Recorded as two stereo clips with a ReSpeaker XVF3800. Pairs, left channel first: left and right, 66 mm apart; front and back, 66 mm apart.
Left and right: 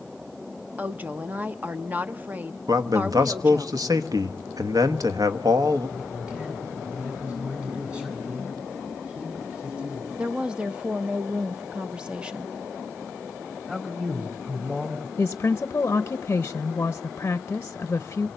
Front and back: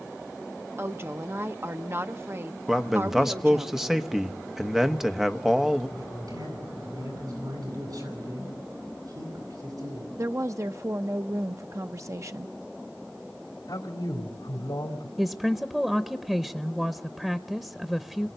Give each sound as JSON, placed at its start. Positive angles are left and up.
{"t": 0.8, "sound": "a woman speaking", "azimuth_deg": -140, "distance_m": 0.8}
{"t": 2.7, "sound": "a man speaking", "azimuth_deg": -95, "distance_m": 1.1}
{"t": 6.0, "sound": "a man speaking", "azimuth_deg": -165, "distance_m": 8.5}
{"t": 10.2, "sound": "a woman speaking", "azimuth_deg": -160, "distance_m": 0.7}
{"t": 13.7, "sound": "a man speaking", "azimuth_deg": -15, "distance_m": 3.0}
{"t": 15.2, "sound": "a woman speaking", "azimuth_deg": 105, "distance_m": 0.7}